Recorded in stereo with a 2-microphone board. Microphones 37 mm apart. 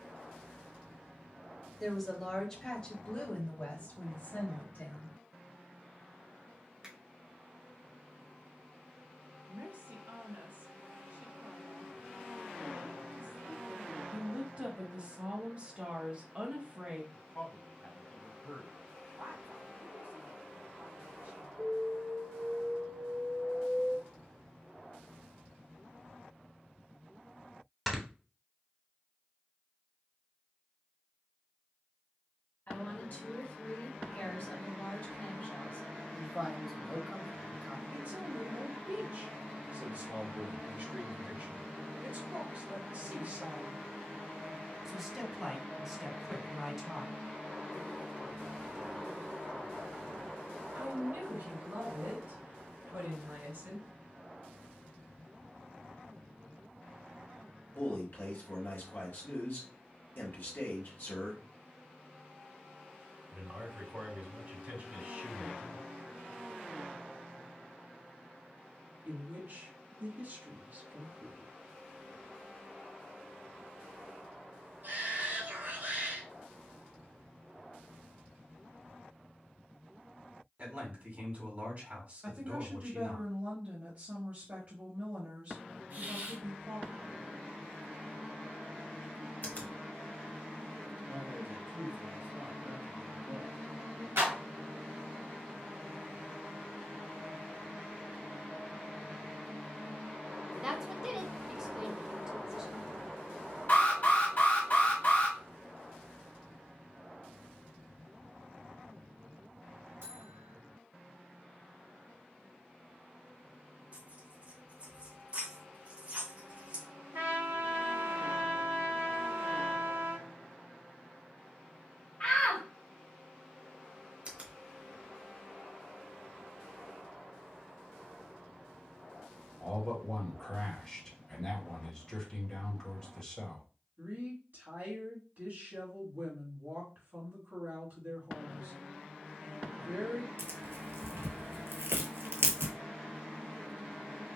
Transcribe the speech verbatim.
There was a large patch of blue in the west when the sun went down. Mercy on us, she cried. He looked up at the solemn stars, unafraid. Probably haven't ever heard of it. I wanted two or three pairs of the large clamshells. He finds no comfort in copying. It's a little beach, said the small boy in extreme conviction. It's rocks like the seaside. So step light and step quick when I talk. I knew he'd love it, put in Hyacinth. Bully place for a nice quiet snooze. Empty stage, sir. An art requiring as much attention as shoemaking. In which the histories conclude. At length he came to a large house. I think I should do better in London at some respectable milliners, if I could be proper. That's what did it, exclaimed the physician. All but one crashed, and that one is drifting down towards the south. Three tired, disheveled women walked from the corral to their homes, and very...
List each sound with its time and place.
1.8 s a woman speaking: centre (ahead or behind), 1.5 m; by 5.1 s 55° left (ahead or behind), 2.5 m
6.8 s a finger snap: 15° right (ahead or behind), 1.3 m
9.5 s a woman speaking: 70° right (ahead or behind), 3 m
14.1 s a woman speaking: 30° right (ahead or behind), 1.3 m
17.1 s a man speaking: 35° left (ahead or behind), 1.5 m
19.1 s a woman speaking: 60° right (ahead or behind), 3 m
21.6 s an alarm: 50° right (ahead or behind), 3 m
27.9 s snoring: centre (ahead or behind), 1.1 m
32.7 s a woman speaking: 50° left (ahead or behind), 2 m
36.1 s a man speaking: centre (ahead or behind), 1.3 m
37.9 s a man speaking: 55° right (ahead or behind), 2.5 m
44.9 s a man speaking: 5° right (ahead or behind), 1.5 m
50.8 s a woman speaking: 60° right (ahead or behind), 2.5 m
57.7 s a man speaking: 55° left (ahead or behind), 1.8 m
63.3 s a man speaking: 45° right (ahead or behind), 2 m
69.0 s a woman speaking: 55° right (ahead or behind), 2 m
74.8 s a shout: 50° right (ahead or behind), 3 m
80.6 s a man speaking: 45° right (ahead or behind), 2 m
82.2 s a woman speaking: 40° right (ahead or behind), 1.8 m
85.9 s a hiss: 55° right (ahead or behind), 1.6 m
89.4 s a finger snap: 40° left (ahead or behind), 1.6 m
91.1 s a man speaking: 60° right (ahead or behind), 3 m
94.2 s a clap: 75° right (ahead or behind), 3 m
100.6 s a woman speaking: 15° right (ahead or behind), 1.0 m
103.7 s an alarm: 45° left (ahead or behind), 2.5 m
110.0 s a buzzer: 75° right (ahead or behind), 1.3 m
113.9 s tearing paper: 40° right (ahead or behind), 2.5 m
117.1 s a trumpet: 75° right (ahead or behind), 2 m
122.2 s a shout: 25° left (ahead or behind), 1.6 m
124.2 s a finger snap: 35° right (ahead or behind), 1.2 m
129.6 s a man speaking: 15° left (ahead or behind), 1.7 m
134.0 s a woman speaking: 55° right (ahead or behind), 2.5 m
140.4 s tearing paper: 80° right, 1.0 m